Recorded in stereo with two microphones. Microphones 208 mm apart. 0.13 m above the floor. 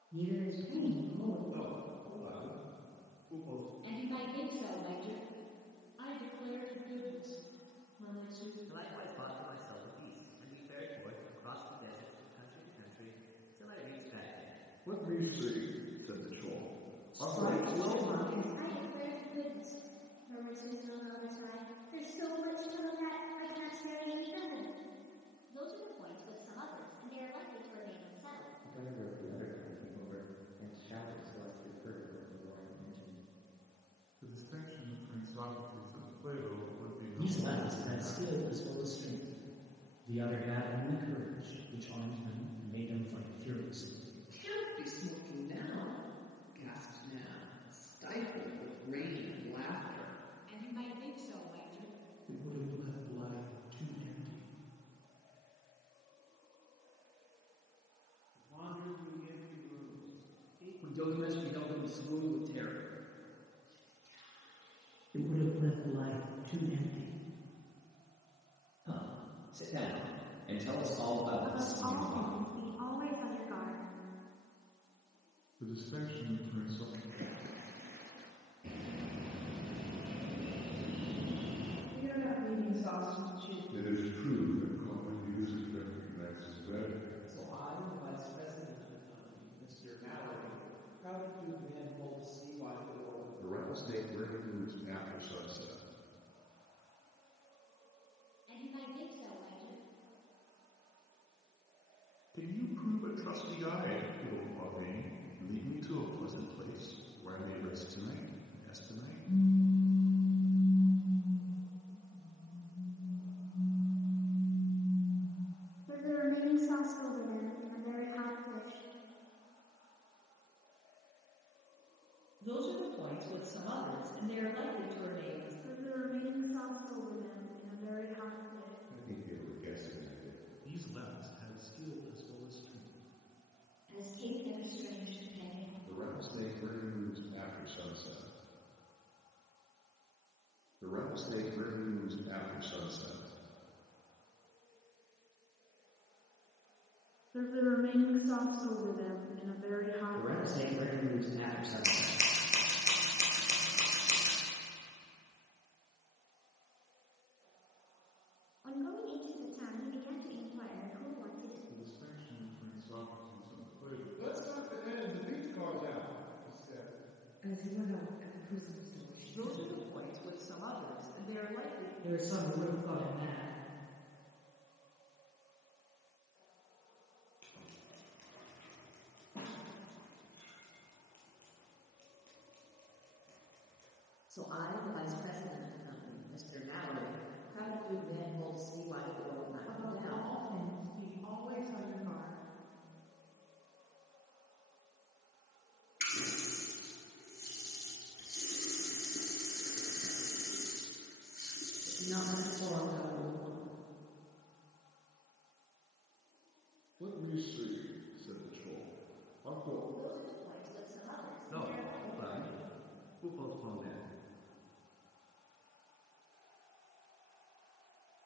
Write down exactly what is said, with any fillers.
Neither is pain, Lord. Oh, oh, Father. Oh, both. And if I did so, Ledger, I declare your goodness. Till I quite bought for myself a peace, and be fared forth across the desert from country to country, till I reached Baghdad. What reach three? Said the troll. Strike twelve lines. I declare your goodness. Murmured Susan on the other side. There's so much to look at, I can't spare any seven. Those are the points with some others, and they are likely to remain unsettled. The thunder of the underground came over, and shadows collected further over the roaring engine. The distinction between Socrates and Plato would be... These lads had skill as well as strength. The other had only courage, which armed them and made them fight fearlessly. Can't be smoking now, gasped Nab, stifled with rain and laughter. And you might think so, Ledger. It would have left life too empty. The wanderer through the empty rooms. When Gilgamesh beheld him swoon with terror. It would have left life too empty. Come, sit down, and tell us all about this. Of all things, be always on your guard. The distinction between something. We are not reading sausage. It is true that common music recognizes better. So I, the Vice President of the company, Mister Mallory, proud to have been able to see why the world. The rattlesnake refuge after sunset. And you might think so, Ledger. Can you prove a trusty eye, little Pauline? Lead me to a pleasant place where I may rest tonight and estimate. With the remaining sauce over there, a very hot fish. Those are the points with some others, and they are likely to remain. With the remaining sauce over them in a very hot fish. I think they were guessing at it. These lads had skill as well as strength. And escaped every strange companion. The rattlesnake removes after sunset. The rattlesnake removes after sunset. With the remaining sauce over them in a very hot fish. The rattlesnake removes after sunset. On going into the town, he began to inquire who wanted it. The distinction between Socrates and Plato. Let's not the end the beach car down, he said. As he went out at the prison's door. Those are the points with some others, and they are likely. There is some who would have thought him mad. So I, the Vice President of the company, Mister Mallory, proud to have been able to see why the world not come down. All things, be always on your guard. But do not let us fall about the world. Let me see, said the troll. Uncle. Those are the points with some others. No, hold on. Who postponed that?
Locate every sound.
0.1 s a woman speaking: 10° right (ahead or behind), 2 m
1.5 s a man speaking: 15° right (ahead or behind), 3 m
3.8 s a woman speaking: 25° left (ahead or behind), 2.0 m
6.0 s a woman speaking: 20° left (ahead or behind), 1.7 m
8.7 s a man speaking: 15° left (ahead or behind), 1.2 m
14.9 s a man speaking: 10° left (ahead or behind), 1.3 m
17.1 s a woman speaking: 25° left (ahead or behind), 1.4 m
18.6 s a woman speaking: 15° left (ahead or behind), 2.0 m
25.5 s a woman speaking: 25° left (ahead or behind), 1.2 m
28.6 s a man speaking: 25° left (ahead or behind), 2.0 m
34.2 s a man speaking: 15° right (ahead or behind), 1.4 m
37.2 s a man speaking: 20° right (ahead or behind), 2 m
44.1 s a woman speaking: 50° left (ahead or behind), 2 m
50.5 s a woman speaking: centre (ahead or behind), 1.4 m
52.3 s a man speaking: 25° right (ahead or behind), 1.6 m
58.4 s a man speaking: 10° right (ahead or behind), 2.5 m
60.8 s a man speaking: 20° left (ahead or behind), 1.6 m
63.6 s whispering: 40° right (ahead or behind), 2 m
65.1 s a man speaking: 10° right (ahead or behind), 1.4 m
68.8 s a man speaking: 35° right (ahead or behind), 1.7 m
71.4 s a woman speaking: 10° right (ahead or behind), 1.1 m
75.6 s a man speaking: 25° left (ahead or behind), 1.3 m
76.9 s a splash: 50° right (ahead or behind), 0.7 m
78.6 s a bird: 45° right (ahead or behind), 1.6 m
81.9 s a woman speaking: 5° left (ahead or behind), 2.5 m
83.7 s a man speaking: 15° left (ahead or behind), 2.5 m
87.3 s a woman speaking: 10° left (ahead or behind), 2.5 m
93.4 s a man speaking: 50° left (ahead or behind), 2.5 m
98.5 s a woman speaking: 25° left (ahead or behind), 1.9 m
102.3 s a man speaking: 20° left (ahead or behind), 1.2 m
109.3 s a pop: 20° left (ahead or behind), 0.5 m
115.9 s a woman speaking: 15° left (ahead or behind), 1.1 m
122.4 s a woman speaking: 30° right (ahead or behind), 1.6 m
125.6 s a woman speaking: 10° right (ahead or behind), 1.3 m
128.9 s a man speaking: 40° right (ahead or behind), 2.5 m
130.6 s a man speaking: 5° left (ahead or behind), 1.3 m
133.9 s a woman speaking: 40° right (ahead or behind), 2.0 m
135.9 s a man speaking: 25° right (ahead or behind), 1.8 m
140.8 s a man speaking: 20° right (ahead or behind), 1.5 m
147.3 s a woman speaking: 5° left (ahead or behind), 1.2 m
150.2 s a man speaking: 30° right (ahead or behind), 1.2 m
151.8 s scissors: 40° left (ahead or behind), 1.3 m
158.6 s a woman speaking: 5° left (ahead or behind), 1.4 m
161.7 s a man speaking: 20° left (ahead or behind), 1.8 m
164.2 s a man speaking: 55° left (ahead or behind), 2 m
167.4 s a woman speaking: 45° left (ahead or behind), 2.5 m
169.3 s a woman speaking: 20° left (ahead or behind), 1.1 m
172.0 s a man speaking: 25° right (ahead or behind), 1.2 m
177.4 s scissors: 10° left (ahead or behind), 1.7 m
184.3 s a woman speaking: 15° left (ahead or behind), 1.5 m
189.7 s a woman speaking: 20° right (ahead or behind), 1.4 m
196.0 s a running tap: 45° left (ahead or behind), 1.2 m
201.9 s a woman speaking: 5° right (ahead or behind), 1.7 m
207.0 s a man speaking: 25° right (ahead or behind), 1.2 m
209.9 s a woman speaking: 45° left (ahead or behind), 1.9 m
211.5 s a man speaking: 10° left (ahead or behind), 1.2 m